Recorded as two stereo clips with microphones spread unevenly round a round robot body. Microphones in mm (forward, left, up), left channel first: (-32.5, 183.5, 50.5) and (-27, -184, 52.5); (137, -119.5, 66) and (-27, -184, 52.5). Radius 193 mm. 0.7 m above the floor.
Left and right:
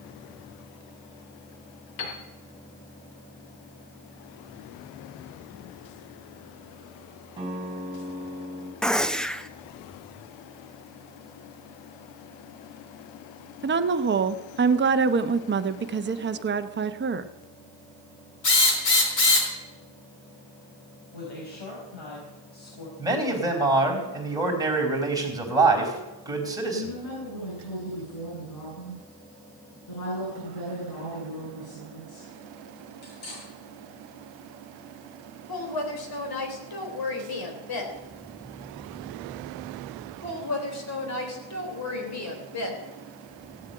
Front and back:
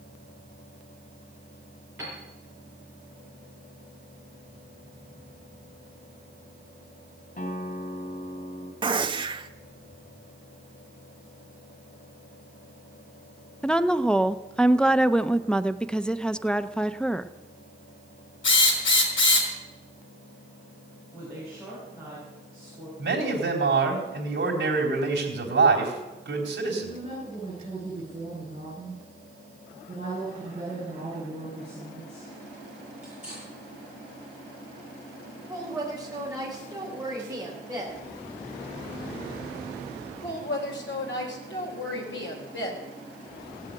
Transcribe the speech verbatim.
But on the whole, I'm glad I went with Mother because it has gratified her. With a sharp knife, Scorpion... Many of them are, in the ordinary relations of life, good citizens. Remember what I told you before in the novel? Delilah can better than all the worldly secrets. Cold weather, snow and ice, don't worry me a bit. Cold weather, snow and ice, don't worry me a bit.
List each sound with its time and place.
2.0 s a piano: 115° left, 3 m
7.4 s a guitar: 10° right, 3 m
8.8 s a gunshot: 175° left, 0.6 m
13.6 s a woman speaking: 70° right, 0.8 m
18.4 s a drill: 35° left, 4 m
21.1 s a woman speaking: 115° left, 4.5 m
23.0 s a man speaking: 170° right, 3.5 m
26.7 s a woman speaking: 130° left, 7.5 m
33.0 s cutlery clinking: 90° left, 7.5 m
35.5 s a woman speaking: 115° left, 3.5 m
40.2 s a woman speaking: 40° left, 4 m